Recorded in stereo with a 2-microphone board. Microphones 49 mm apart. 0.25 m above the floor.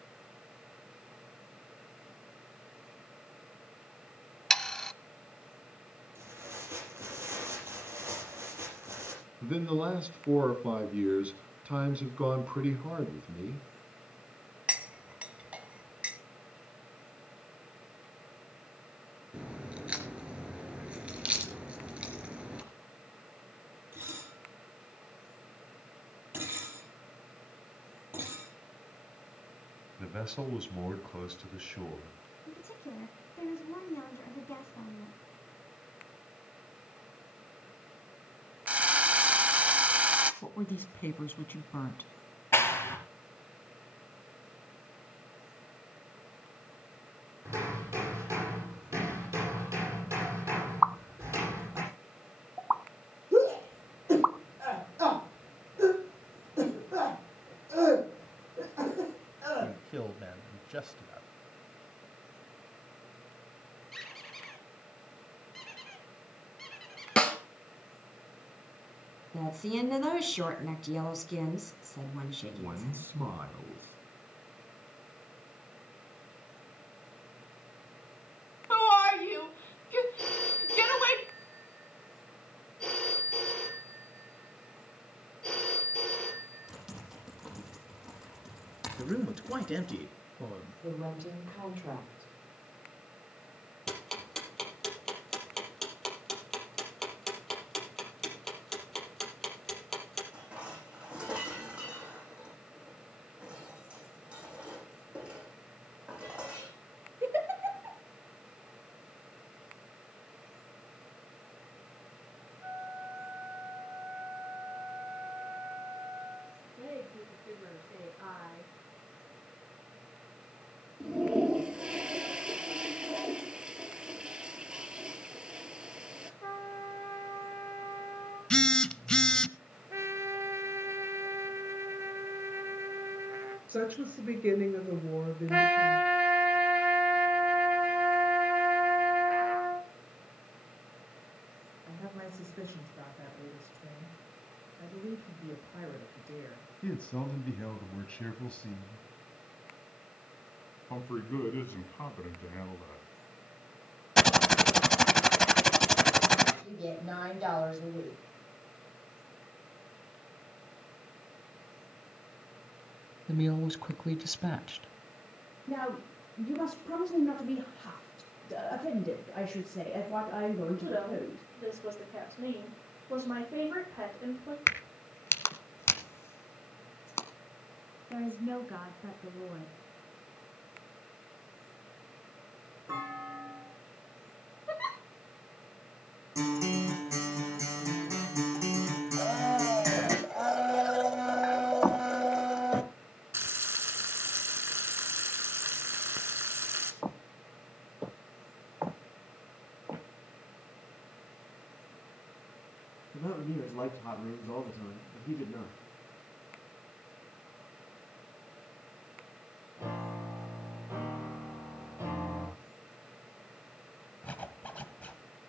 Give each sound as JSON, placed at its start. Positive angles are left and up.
{"t": 4.5, "sound": "sawing", "side_deg": 10, "distance_m": 0.7}
{"t": 6.2, "sound": "tearing paper", "side_deg": -55, "distance_m": 6.5}
{"t": 9.4, "sound": "a man speaking", "side_deg": -25, "distance_m": 2.0}
{"t": 14.7, "sound": "cutlery clinking", "side_deg": -25, "distance_m": 1.0}
{"t": 19.3, "sound": "a crack", "side_deg": -25, "distance_m": 2.5}
{"t": 23.9, "sound": "dishes clattering", "side_deg": -50, "distance_m": 5.5}
{"t": 30.0, "sound": "a man speaking", "side_deg": -20, "distance_m": 1.4}
{"t": 32.5, "sound": "a woman speaking", "side_deg": 60, "distance_m": 2.0}
{"t": 38.7, "sound": "a drill", "side_deg": -30, "distance_m": 0.8}
{"t": 40.4, "sound": "a woman speaking", "side_deg": 45, "distance_m": 1.7}
{"t": 42.5, "sound": "a clap", "side_deg": 55, "distance_m": 4.0}
{"t": 47.5, "sound": "hammering", "side_deg": -70, "distance_m": 8.5}
{"t": 50.8, "sound": "a pop", "side_deg": -25, "distance_m": 0.6}
{"t": 53.3, "sound": "a shout", "side_deg": -60, "distance_m": 10.0}
{"t": 59.6, "sound": "a man speaking", "side_deg": -10, "distance_m": 1.0}
{"t": 63.9, "sound": "a squeak", "side_deg": 5, "distance_m": 2.5}
{"t": 67.2, "sound": "a snare drum", "side_deg": 20, "distance_m": 2.0}
{"t": 69.3, "sound": "a woman speaking", "side_deg": 0, "distance_m": 2.0}
{"t": 72.5, "sound": "a man speaking", "side_deg": -50, "distance_m": 2.0}
{"t": 78.7, "sound": "a shout", "side_deg": 40, "distance_m": 3.0}
{"t": 80.2, "sound": "a phone ringing", "side_deg": 15, "distance_m": 4.0}
{"t": 86.7, "sound": "typing on a keyboard", "side_deg": -15, "distance_m": 7.0}
{"t": 89.0, "sound": "a man speaking", "side_deg": -15, "distance_m": 2.5}
{"t": 90.8, "sound": "a woman speaking", "side_deg": -40, "distance_m": 7.5}
{"t": 93.9, "sound": "ticking", "side_deg": 5, "distance_m": 4.0}
{"t": 100.3, "sound": "dishes clattering", "side_deg": -25, "distance_m": 9.5}
{"t": 107.2, "sound": "a giggle", "side_deg": -50, "distance_m": 3.5}
{"t": 112.6, "sound": "a flute", "side_deg": -60, "distance_m": 2.5}
{"t": 116.8, "sound": "a woman speaking", "side_deg": -35, "distance_m": 3.0}
{"t": 121.0, "sound": "a toilet flushing", "side_deg": -20, "distance_m": 1.0}
{"t": 126.4, "sound": "a trumpet", "side_deg": 70, "distance_m": 5.0}
{"t": 128.5, "sound": "a phone buzzing", "side_deg": 15, "distance_m": 0.5}
{"t": 129.9, "sound": "a trumpet", "side_deg": -75, "distance_m": 0.8}
{"t": 133.7, "sound": "a woman speaking", "side_deg": -35, "distance_m": 4.0}
{"t": 135.5, "sound": "a trumpet", "side_deg": -25, "distance_m": 3.5}
{"t": 141.9, "sound": "a woman speaking", "side_deg": -65, "distance_m": 4.5}
{"t": 146.8, "sound": "a man speaking", "side_deg": 25, "distance_m": 1.3}
{"t": 150.9, "sound": "a man speaking", "side_deg": 45, "distance_m": 2.0}
{"t": 154.2, "sound": "typing on a keyboard", "side_deg": 10, "distance_m": 0.6}
{"t": 156.6, "sound": "a woman speaking", "side_deg": -20, "distance_m": 9.5}
{"t": 163.3, "sound": "a woman speaking", "side_deg": -5, "distance_m": 1.2}
{"t": 165.7, "sound": "a woman speaking", "side_deg": -5, "distance_m": 4.5}
{"t": 170.8, "sound": "a woman speaking", "side_deg": -55, "distance_m": 9.0}
{"t": 174.7, "sound": "a crack", "side_deg": 65, "distance_m": 1.1}
{"t": 178.1, "sound": "a woman speaking", "side_deg": -40, "distance_m": 2.5}
{"t": 182.9, "sound": "a clunk", "side_deg": -75, "distance_m": 9.5}
{"t": 184.7, "sound": "a giggle", "side_deg": 25, "distance_m": 4.5}
{"t": 186.3, "sound": "a guitar", "side_deg": -85, "distance_m": 6.0}
{"t": 189.2, "sound": "a blender", "side_deg": -15, "distance_m": 1.3}
{"t": 191.8, "sound": "footsteps", "side_deg": 35, "distance_m": 3.0}
{"t": 193.3, "sound": "frying", "side_deg": -60, "distance_m": 1.4}
{"t": 197.0, "sound": "footsteps", "side_deg": 40, "distance_m": 0.8}
{"t": 203.1, "sound": "a man speaking", "side_deg": 45, "distance_m": 2.5}
{"t": 209.8, "sound": "a piano", "side_deg": -55, "distance_m": 8.5}
{"t": 214.2, "sound": "a zipper", "side_deg": 30, "distance_m": 1.9}